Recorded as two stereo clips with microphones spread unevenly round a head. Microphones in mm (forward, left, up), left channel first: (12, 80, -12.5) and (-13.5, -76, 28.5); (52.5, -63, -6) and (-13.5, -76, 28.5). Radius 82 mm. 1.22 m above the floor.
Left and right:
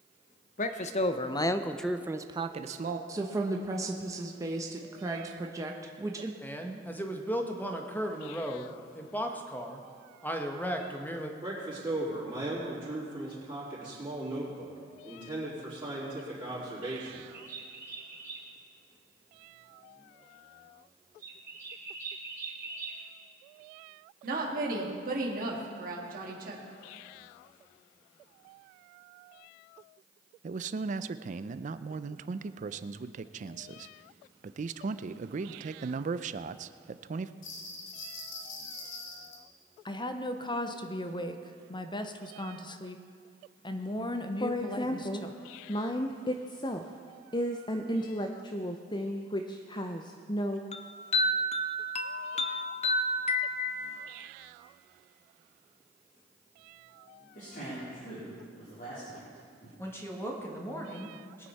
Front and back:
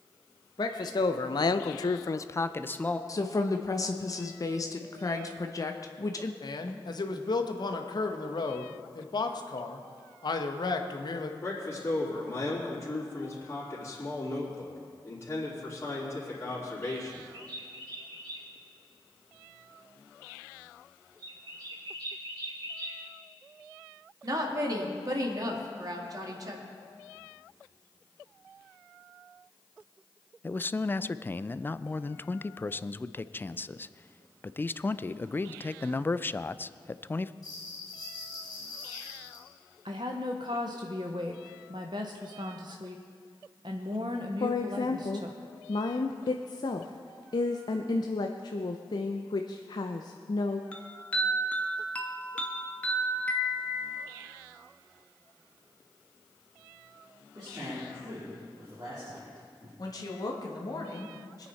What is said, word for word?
Breakfast over, my uncle drew from his pocket a small... So from the precipice's base did crags project, which... And, as it was built upon a curve in the road, a boxcar, either wrecked or merely... Breakfast over, my uncle drew from his pocket a small notebook, intended for scientific observation. Not many, but enough, growled Johnny Chuck. It was soon ascertained that not more than twenty persons would take chances, but these twenty agreed to take the number of shots at twenty... I had no cause to be awake. My best was gone to sleep, and mourn a mere politeness took. For example, mind itself is an intellectual thing which has no... The strand of food was the last night. When she awoke in the morning,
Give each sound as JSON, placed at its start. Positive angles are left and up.
{"t": 0.6, "sound": "a man speaking", "azimuth_deg": 40, "distance_m": 0.9}
{"t": 3.1, "sound": "a woman speaking", "azimuth_deg": -30, "distance_m": 0.9}
{"t": 6.4, "sound": "a man speaking", "azimuth_deg": 0, "distance_m": 1.2}
{"t": 11.4, "sound": "a man speaking", "azimuth_deg": -35, "distance_m": 4.0}
{"t": 17.3, "sound": "a bird", "azimuth_deg": -175, "distance_m": 4.0}
{"t": 24.2, "sound": "a woman speaking", "azimuth_deg": -140, "distance_m": 2.5}
{"t": 30.4, "sound": "a man speaking", "azimuth_deg": -55, "distance_m": 0.5}
{"t": 37.4, "sound": "a bell", "azimuth_deg": 85, "distance_m": 1.8}
{"t": 39.9, "sound": "a woman speaking", "azimuth_deg": 130, "distance_m": 0.9}
{"t": 44.4, "sound": "a woman speaking", "azimuth_deg": 20, "distance_m": 0.6}
{"t": 50.7, "sound": "a chime", "azimuth_deg": 55, "distance_m": 0.7}
{"t": 57.4, "sound": "a man speaking", "azimuth_deg": 120, "distance_m": 3.5}
{"t": 59.8, "sound": "a woman speaking", "azimuth_deg": 10, "distance_m": 2.0}